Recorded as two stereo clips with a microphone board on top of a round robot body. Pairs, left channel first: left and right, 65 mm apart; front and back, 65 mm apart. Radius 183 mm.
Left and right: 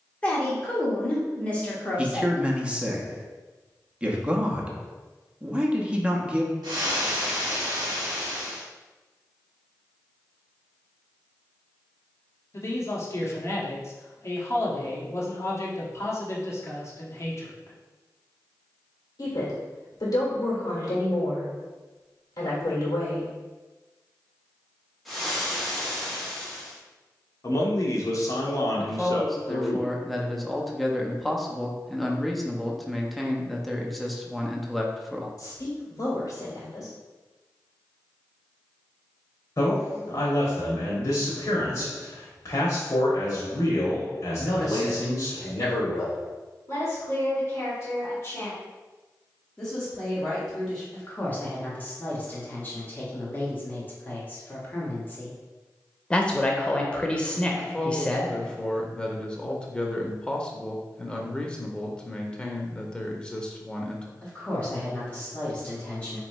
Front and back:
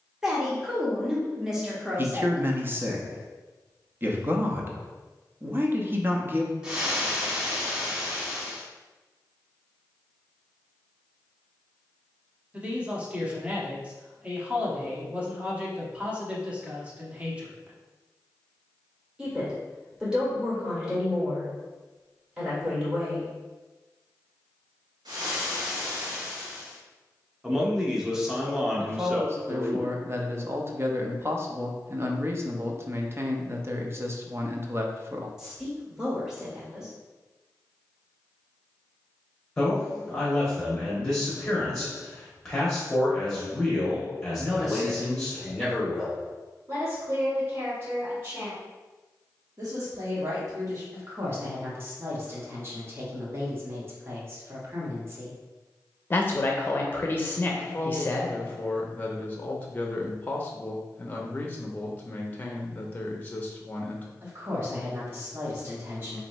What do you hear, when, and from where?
0.2 s a woman speaking: 115° left, 1.2 m
2.0 s a man speaking: 150° right, 1.0 m
6.6 s frying: 105° right, 0.7 m
12.5 s a man speaking: 115° left, 1.2 m
19.2 s a woman speaking: 105° left, 1.8 m
25.1 s frying: straight behind, 1.1 m
27.4 s a man speaking: 100° left, 1.2 m
28.8 s a man speaking: straight behind, 0.8 m
35.4 s a woman speaking: 100° left, 1.9 m
39.6 s a man speaking: 75° left, 1.2 m
44.4 s a man speaking: 90° left, 1.2 m
46.7 s a woman speaking: 130° left, 1.8 m
49.6 s a woman speaking: 165° left, 1.7 m
50.9 s a woman speaking: 145° left, 1.5 m
56.1 s a man speaking: 30° left, 0.8 m
57.5 s a man speaking: 30° left, 0.8 m
64.2 s a woman speaking: 145° left, 1.6 m